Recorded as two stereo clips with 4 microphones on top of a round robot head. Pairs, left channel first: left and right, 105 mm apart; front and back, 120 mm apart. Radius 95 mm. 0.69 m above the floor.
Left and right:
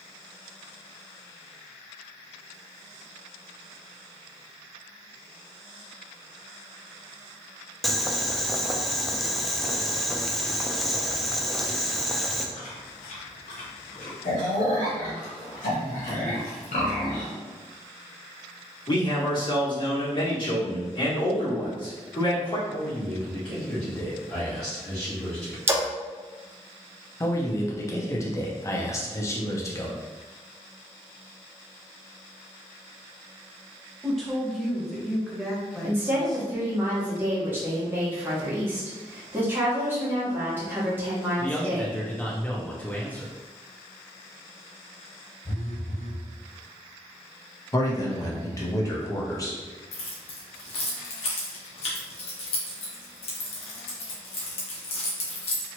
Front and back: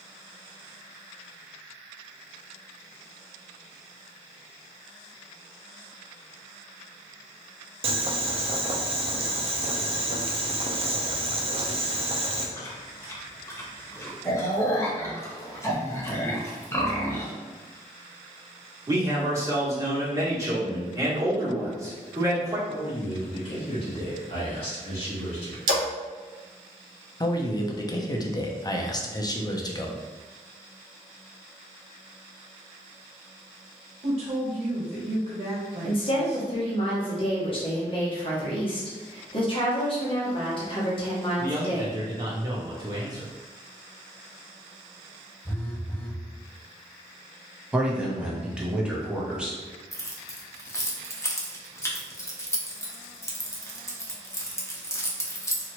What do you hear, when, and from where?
7.8 s boiling: straight behind, 0.5 m
12.6 s chewing: 65° left, 0.7 m
18.9 s a man speaking: 120° left, 1.4 m
22.7 s a man speaking: 20° left, 1.1 m
25.7 s a splash: 155° right, 0.8 m
27.2 s a man speaking: 45° left, 0.6 m
34.0 s a woman speaking: 175° left, 1.4 m
35.8 s a woman speaking: 25° right, 1.0 m
41.4 s a man speaking: 155° left, 0.6 m
45.5 s a phone buzzing: 65° left, 0.5 m
47.7 s a man speaking: 105° left, 1.1 m
49.9 s keys jangling: 65° left, 0.9 m